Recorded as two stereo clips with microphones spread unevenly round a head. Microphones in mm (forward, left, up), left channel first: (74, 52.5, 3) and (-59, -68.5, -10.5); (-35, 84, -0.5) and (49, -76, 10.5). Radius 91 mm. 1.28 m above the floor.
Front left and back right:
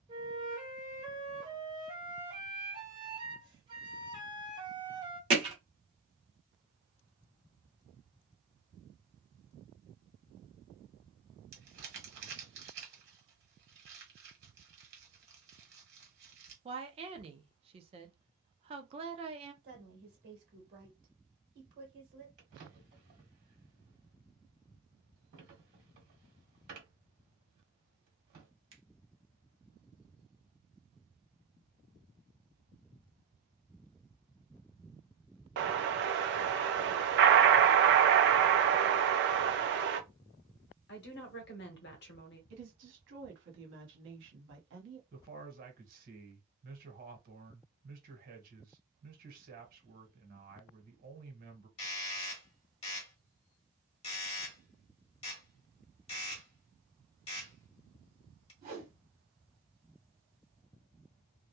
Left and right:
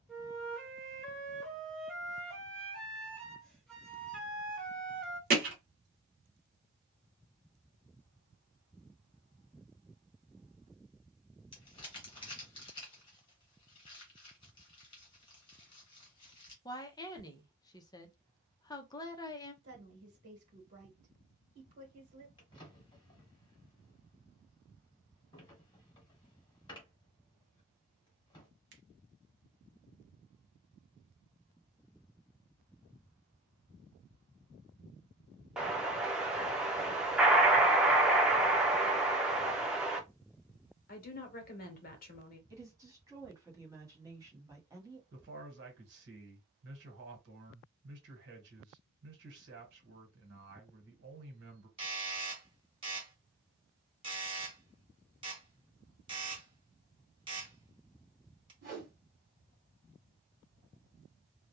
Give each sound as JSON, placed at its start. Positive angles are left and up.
{"t": 0.1, "sound": "a flute", "azimuth_deg": -150, "distance_m": 0.8}
{"t": 5.3, "sound": "hammering", "azimuth_deg": -80, "distance_m": 1.2}
{"t": 11.5, "sound": "crumpling", "azimuth_deg": -175, "distance_m": 1.2}
{"t": 16.6, "sound": "a woman speaking", "azimuth_deg": 180, "distance_m": 0.5}
{"t": 19.6, "sound": "a woman speaking", "azimuth_deg": -95, "distance_m": 1.1}
{"t": 22.4, "sound": "a drawer", "azimuth_deg": -175, "distance_m": 1.3}
{"t": 28.7, "sound": "a finger snap", "azimuth_deg": -80, "distance_m": 1.1}
{"t": 35.6, "sound": "an explosion", "azimuth_deg": -145, "distance_m": 0.5}
{"t": 40.9, "sound": "a woman speaking", "azimuth_deg": 80, "distance_m": 0.9}
{"t": 42.5, "sound": "a woman speaking", "azimuth_deg": -135, "distance_m": 1.1}
{"t": 45.1, "sound": "a man speaking", "azimuth_deg": -95, "distance_m": 1.2}
{"t": 51.8, "sound": "a doorbell", "azimuth_deg": -5, "distance_m": 1.3}
{"t": 58.6, "sound": "a whoosh", "azimuth_deg": -95, "distance_m": 1.4}